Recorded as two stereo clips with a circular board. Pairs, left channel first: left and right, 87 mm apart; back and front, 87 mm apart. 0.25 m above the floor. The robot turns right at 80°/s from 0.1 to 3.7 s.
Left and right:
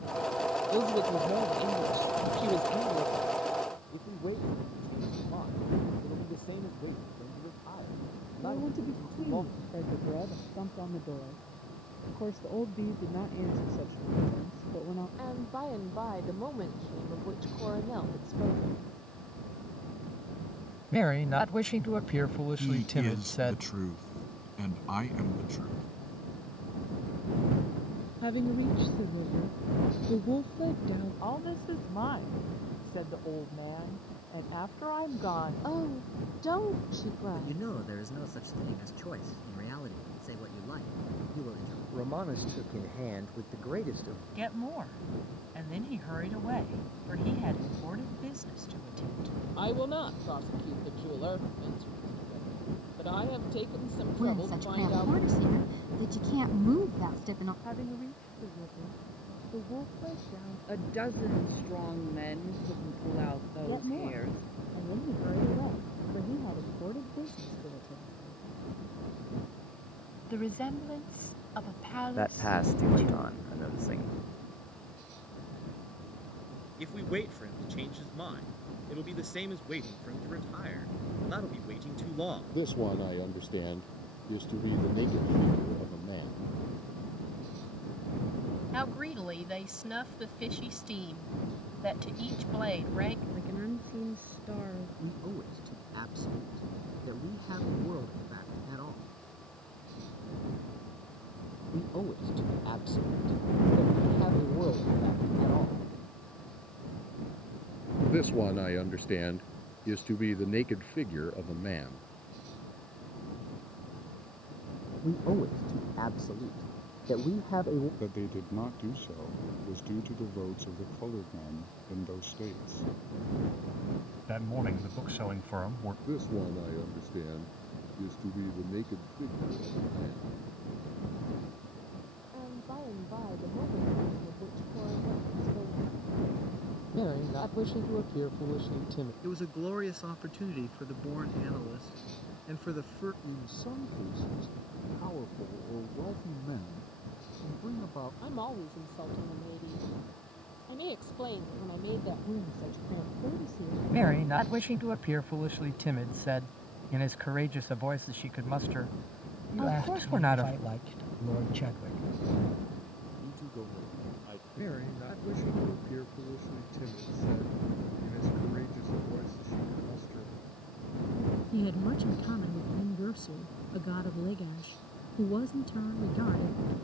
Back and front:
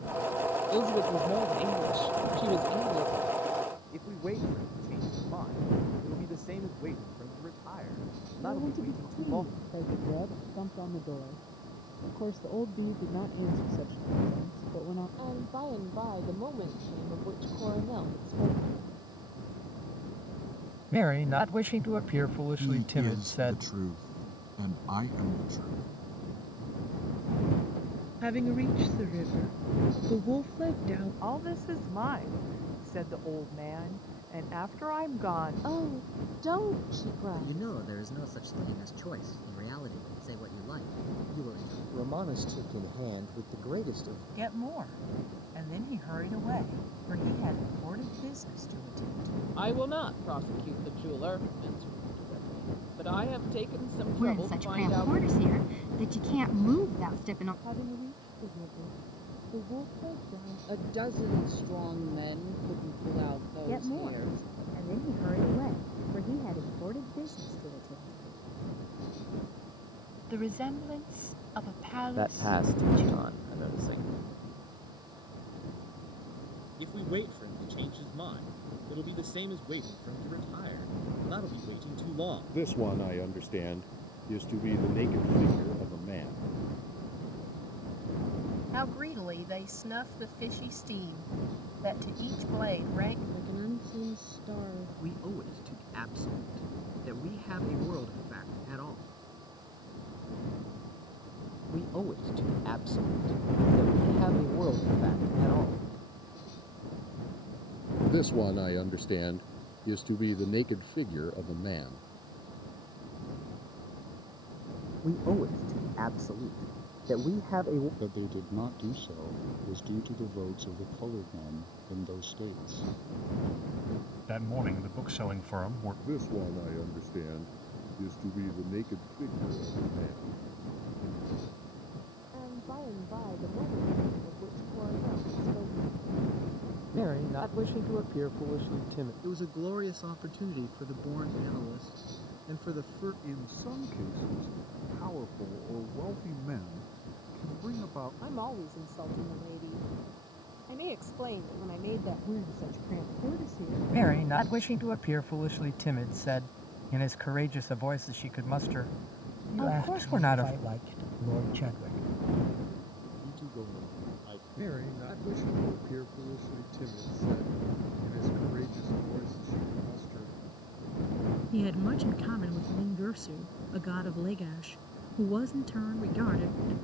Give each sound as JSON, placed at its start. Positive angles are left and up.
{"t": 0.7, "sound": "a woman speaking", "azimuth_deg": -145}
{"t": 3.9, "sound": "a man speaking", "azimuth_deg": 80}
{"t": 8.4, "sound": "a woman speaking", "azimuth_deg": 145}
{"t": 15.2, "sound": "a woman speaking", "azimuth_deg": -10}
{"t": 20.9, "sound": "a man speaking", "azimuth_deg": 20}
{"t": 22.6, "sound": "a man speaking", "azimuth_deg": 0}
{"t": 28.2, "sound": "a woman speaking", "azimuth_deg": 80}
{"t": 31.2, "sound": "a woman speaking", "azimuth_deg": 60}
{"t": 35.6, "sound": "a woman speaking", "azimuth_deg": 45}
{"t": 37.3, "sound": "a man speaking", "azimuth_deg": 140}
{"t": 41.9, "sound": "a man speaking", "azimuth_deg": -15}
{"t": 44.4, "sound": "a woman speaking", "azimuth_deg": -15}
{"t": 49.6, "sound": "a woman speaking", "azimuth_deg": 105}
{"t": 54.2, "sound": "a woman speaking", "azimuth_deg": -75}
{"t": 57.6, "sound": "a woman speaking", "azimuth_deg": 15}
{"t": 60.7, "sound": "a woman speaking", "azimuth_deg": 20}
{"t": 63.7, "sound": "a woman speaking", "azimuth_deg": 120}
{"t": 70.3, "sound": "a woman speaking", "azimuth_deg": 45}
{"t": 72.2, "sound": "a man speaking", "azimuth_deg": 25}
{"t": 76.8, "sound": "a man speaking", "azimuth_deg": -5}
{"t": 82.5, "sound": "a man speaking", "azimuth_deg": 120}
{"t": 88.7, "sound": "a woman speaking", "azimuth_deg": -15}
{"t": 93.3, "sound": "a woman speaking", "azimuth_deg": -25}
{"t": 95.0, "sound": "a man speaking", "azimuth_deg": -75}
{"t": 101.7, "sound": "a man speaking", "azimuth_deg": 100}
{"t": 108.1, "sound": "a man speaking", "azimuth_deg": 160}
{"t": 115.0, "sound": "a man speaking", "azimuth_deg": 55}
{"t": 118.0, "sound": "a man speaking", "azimuth_deg": 25}
{"t": 124.3, "sound": "a man speaking", "azimuth_deg": -60}
{"t": 126.0, "sound": "a man speaking", "azimuth_deg": -50}
{"t": 132.3, "sound": "a woman speaking", "azimuth_deg": -50}
{"t": 136.9, "sound": "a man speaking", "azimuth_deg": 65}
{"t": 139.2, "sound": "a man speaking", "azimuth_deg": -10}
{"t": 143.2, "sound": "a man speaking", "azimuth_deg": 70}
{"t": 148.2, "sound": "a woman speaking", "azimuth_deg": 55}
{"t": 152.3, "sound": "a woman speaking", "azimuth_deg": 125}
{"t": 153.9, "sound": "a man speaking", "azimuth_deg": -140}
{"t": 159.5, "sound": "a man speaking", "azimuth_deg": 20}
{"t": 163.2, "sound": "a man speaking", "azimuth_deg": -30}
{"t": 164.6, "sound": "a man speaking", "azimuth_deg": 40}
{"t": 171.5, "sound": "a woman speaking", "azimuth_deg": 85}